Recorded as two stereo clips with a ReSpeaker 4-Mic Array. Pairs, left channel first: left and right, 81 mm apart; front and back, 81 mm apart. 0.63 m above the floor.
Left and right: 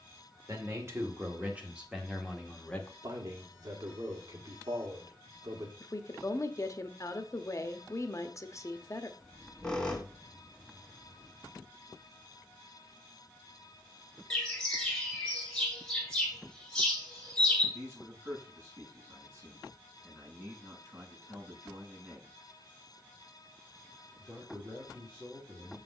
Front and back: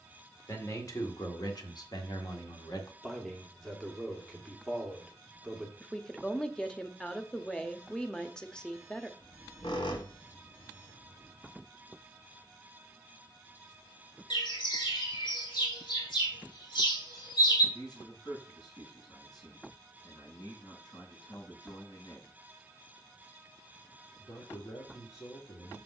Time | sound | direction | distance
0.5 | a man speaking | 50° right | 1.9 m
3.0 | a man speaking | 85° right | 1.5 m
5.8 | a woman speaking | 75° left | 0.8 m
9.2 | a squeak | 10° left | 1.4 m
14.3 | a bird | 10° left | 2 m
17.7 | a man speaking | 35° right | 5.5 m
24.2 | a man speaking | 35° right | 2 m